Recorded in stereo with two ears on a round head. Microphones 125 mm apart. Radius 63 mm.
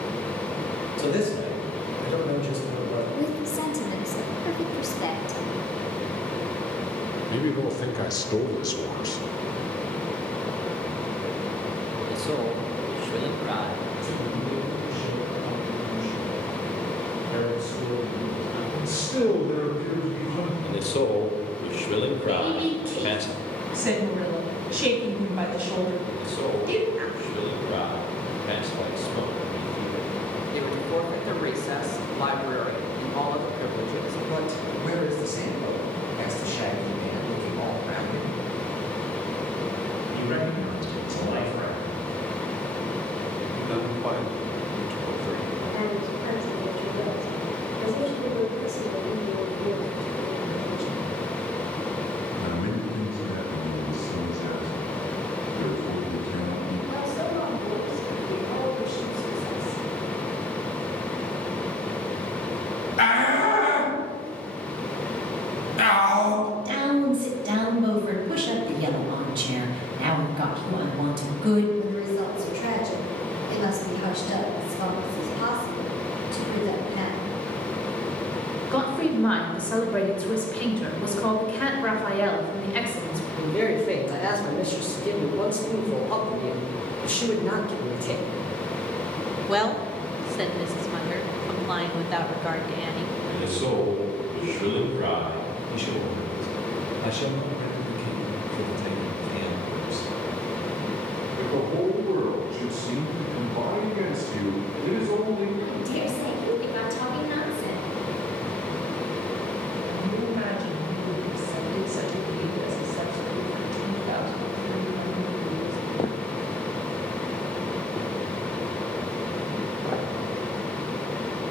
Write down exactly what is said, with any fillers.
So this night, I don't know just how, but... with sentiments of perfect respect. Maybe they'll think I stole this once. The soul shouldn't cry. Still, there appear to be hundreds. And the soul was shrilling cry. Fancy, said Marilla, shaking him by the shoulder. The soul was shrilling cry. Fancy like smoke. They were to forfeit the recess, library, and all other privileges. But where is the sandboat? Asked the shaggy man, looking all around him. He recognized it as a life raft. None quite. And Pennsylvania built. As if they were personally in your view. Now, many things are happening in the sun's house. Therefore, we cannot be. Well, so long, boys. We all wish you success. Ah! Ow! Down, sit down, Beaufort. Push up the yellow armchair. Now we've got you on wanting good. The results are tragic. It must be hushed up as far as is possible to prevent panic. Gottfried Mind, the celebrated Swiss painter, was called the Count Raphael from the excellence. In very faith, I asked my mistress to give me one spoonful of the meal, but she would not give me a tape. Well, said Missus Munder, complying without regard to Annie. And the soul was shrilling cry. He shall order it. I shall not render the king for the taking of the emperors. If the whole world should seem to combine against you, it is only... I dare say you think I'm talking nonsense. Can you imagine who would have accepted such a deed as a substitute for two thousand three hundred years?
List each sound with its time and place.
1.0 s a man speaking: 40° left (ahead or behind), 2.5 m
3.1 s a woman speaking: 25° left (ahead or behind), 0.8 m
7.3 s a man speaking: 25° left (ahead or behind), 0.8 m
12.0 s a man speaking: centre (ahead or behind), 1.0 m
14.0 s a man speaking: 25° left (ahead or behind), 3 m
18.7 s a man speaking: 20° left (ahead or behind), 1.4 m
20.6 s a man speaking: 45° left (ahead or behind), 1.1 m
22.3 s a woman speaking: 15° right (ahead or behind), 2.5 m
26.1 s a man speaking: 40° left (ahead or behind), 2.0 m
30.5 s a woman speaking: 25° left (ahead or behind), 1.1 m
34.3 s a man speaking: 15° left (ahead or behind), 2.5 m
40.1 s a man speaking: 70° left (ahead or behind), 3 m
43.6 s a man speaking: centre (ahead or behind), 1.6 m
45.6 s a woman speaking: 45° left (ahead or behind), 4 m
52.4 s a man speaking: 60° left (ahead or behind), 3 m
56.9 s a woman speaking: 25° left (ahead or behind), 2 m
63.0 s a shout: 45° left (ahead or behind), 3.5 m
66.4 s a woman speaking: 35° right (ahead or behind), 2.5 m
71.8 s a woman speaking: 70° left (ahead or behind), 3 m
78.7 s a woman speaking: 10° left (ahead or behind), 1.8 m
83.4 s a man speaking: 10° left (ahead or behind), 1.7 m
89.5 s a woman speaking: centre (ahead or behind), 0.9 m
93.3 s a man speaking: 15° right (ahead or behind), 3.5 m
95.7 s a man speaking: 55° left (ahead or behind), 2.5 m
101.4 s a man speaking: 45° right (ahead or behind), 1.9 m
105.6 s a woman speaking: 55° left (ahead or behind), 3 m
109.9 s a woman speaking: 50° right (ahead or behind), 2.5 m
116.0 s footsteps: 35° left (ahead or behind), 0.5 m; by 120.1 s centre (ahead or behind), 3 m